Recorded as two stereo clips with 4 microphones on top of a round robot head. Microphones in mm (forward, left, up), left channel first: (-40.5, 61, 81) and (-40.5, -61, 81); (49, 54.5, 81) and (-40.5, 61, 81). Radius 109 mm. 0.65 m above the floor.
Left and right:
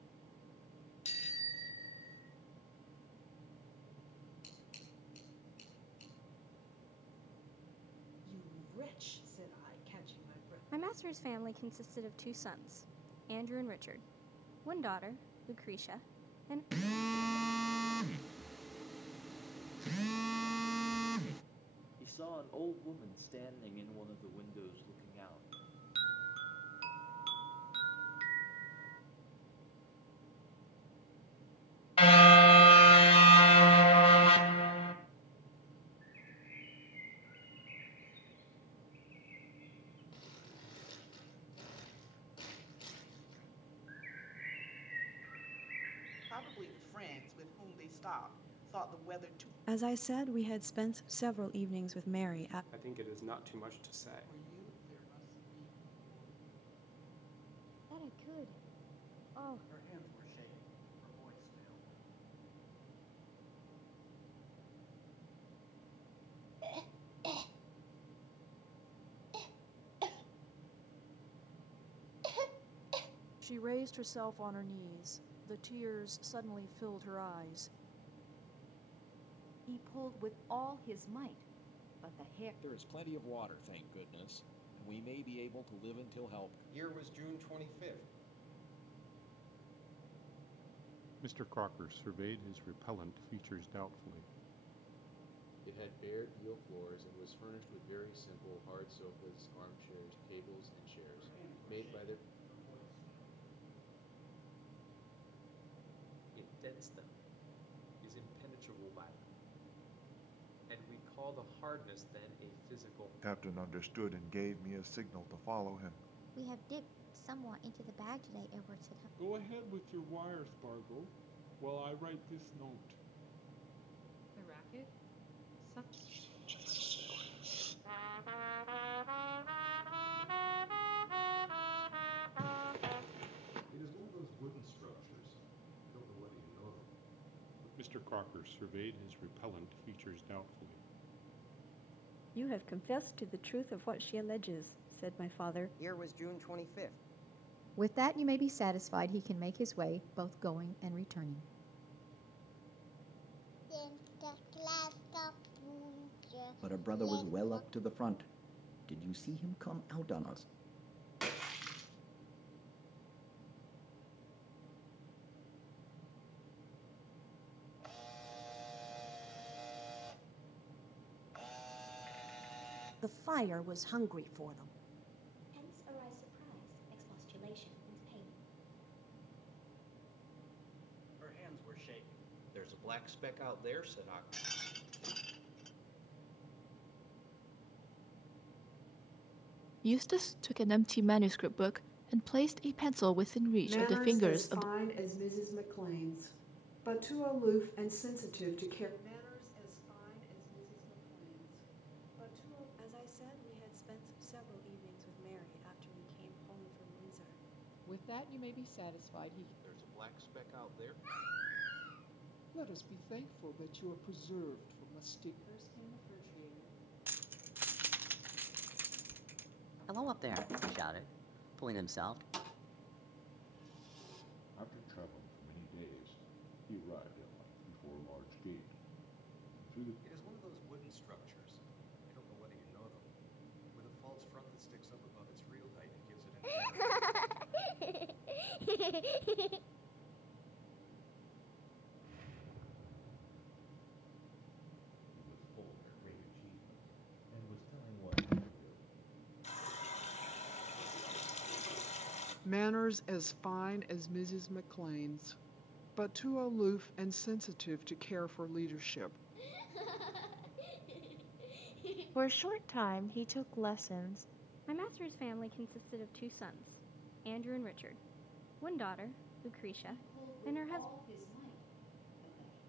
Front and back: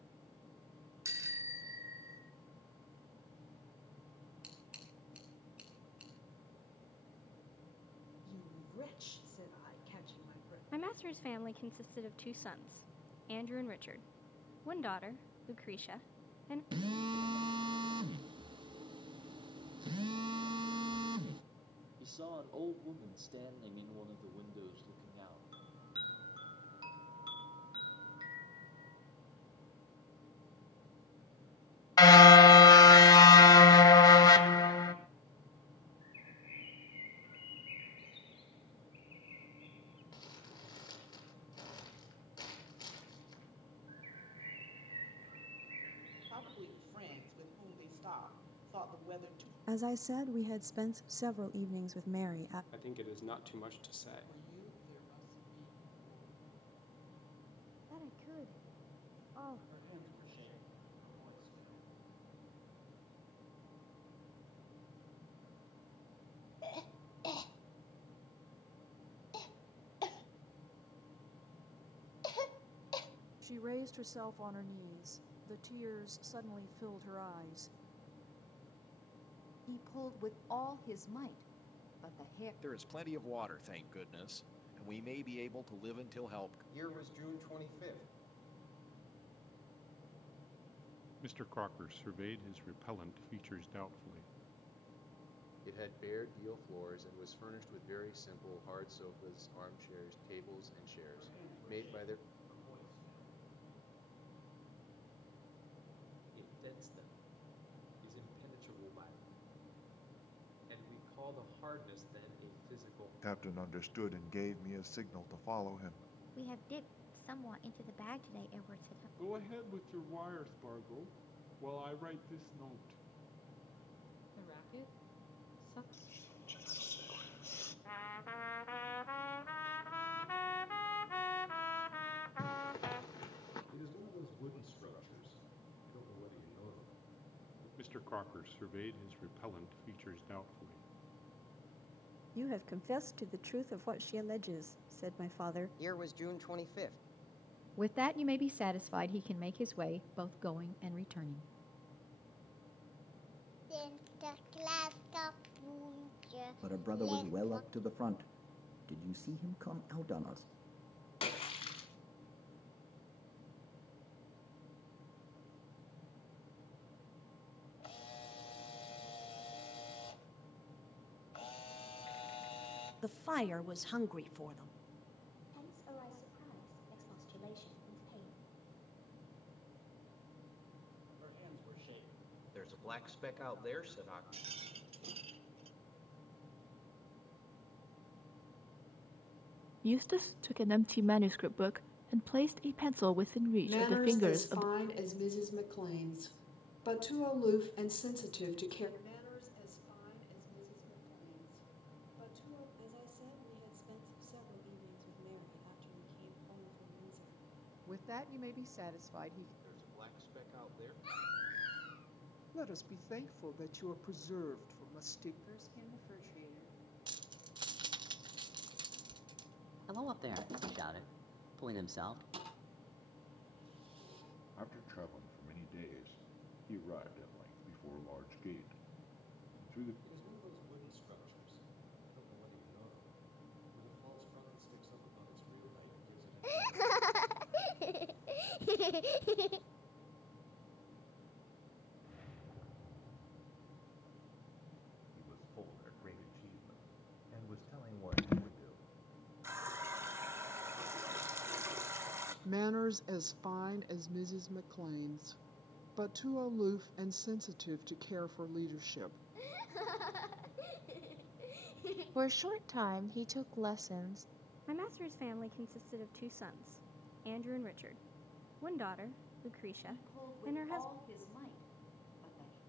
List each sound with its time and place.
1.1 s a bicycle bell: 120° left, 5.5 m; by 2.2 s 125° left, 5 m
4.4 s scissors: 100° left, 9 m
8.2 s a woman speaking: 45° right, 2.5 m
10.7 s a woman speaking: 55° right, 0.5 m
16.7 s a phone buzzing: straight behind, 0.9 m
22.0 s a man speaking: 160° left, 1.9 m
25.5 s a chime: 130° right, 1.3 m
32.0 s a car horn: 40° left, 2.5 m
36.0 s a bird: 15° left, 2.5 m
40.1 s crumpling: 35° left, 7.5 m
43.9 s a bird: straight behind, 1.5 m
46.3 s a woman speaking: 175° left, 4 m
49.7 s a woman speaking: 175° left, 0.8 m
52.7 s a man speaking: 25° right, 1.7 m
54.2 s a woman speaking: straight ahead, 5.5 m
57.9 s a woman speaking: 130° right, 0.9 m
59.7 s a man speaking: 155° left, 6 m
66.6 s a cough: 40° right, 1.0 m
73.4 s a woman speaking: 145° right, 0.8 m
79.7 s a woman speaking: 30° right, 1.2 m
82.6 s a man speaking: 85° left, 0.9 m
86.7 s a man speaking: 55° right, 3 m
91.2 s a man speaking: 110° right, 0.6 m
95.7 s a man speaking: 40° left, 1.8 m
101.2 s a man speaking: 35° left, 6.5 m
106.3 s a man speaking: 145° right, 2.5 m
113.2 s a man speaking: 35° right, 1.0 m
116.4 s a woman speaking: 60° right, 0.9 m
119.2 s a man speaking: 105° right, 1.5 m
124.4 s a woman speaking: 5° left, 1.5 m
125.9 s whispering: 65° right, 1.2 m
127.8 s a trumpet: 65° right, 0.9 m
132.4 s a zipper: 50° right, 2.0 m
133.7 s a man speaking: 35° right, 8.5 m
137.8 s a man speaking: 80° right, 1.5 m
142.3 s a woman speaking: 155° left, 0.8 m
145.8 s a man speaking: 30° left, 0.7 m
147.8 s a woman speaking: 125° right, 0.7 m
153.7 s singing: 105° left, 0.7 m
156.6 s a man speaking: 175° left, 1.3 m
161.2 s a splash: straight ahead, 5 m
167.8 s a camera shutter: 5° left, 2.5 m
173.0 s a woman speaking: 95° right, 1.1 m
175.5 s a woman speaking: 60° right, 5.5 m
181.2 s a man speaking: straight behind, 4 m
182.5 s a man speaking: 90° right, 2.5 m
184.3 s a rattle: 175° left, 0.6 m
189.8 s a woman speaking: 175° left, 0.5 m
193.7 s a woman speaking: 15° left, 4.5 m
199.0 s a woman speaking: 10° right, 5 m
202.8 s a woman speaking: 175° right, 3.5 m
207.9 s a woman speaking: 125° left, 1.1 m
209.6 s a man speaking: 140° right, 2 m
211.0 s a baby crying: 15° left, 6.5 m
212.5 s a woman speaking: 50° left, 1.6 m
215.4 s a woman speaking: 40° left, 2 m
217.1 s keys jangling: 165° right, 0.5 m
219.9 s a man speaking: 145° right, 1.2 m
222.3 s a thud: straight behind, 6 m
224.6 s a man speaking: 45° left, 1.8 m
230.0 s a man speaking: 175° right, 6 m
236.4 s laughter: 30° left, 0.5 m
242.0 s a whoosh: 85° right, 1.1 m
245.2 s a man speaking: 55° left, 3 m
248.1 s an alarm: 20° left, 0.8 m
249.4 s a running tap: 115° left, 2 m
252.4 s a woman speaking: 170° left, 0.7 m
259.4 s laughter: 55° left, 2 m
262.1 s a woman speaking: 155° left, 0.7 m
264.7 s a woman speaking: 155° left, 0.5 m
269.9 s a woman speaking: 60° left, 6 m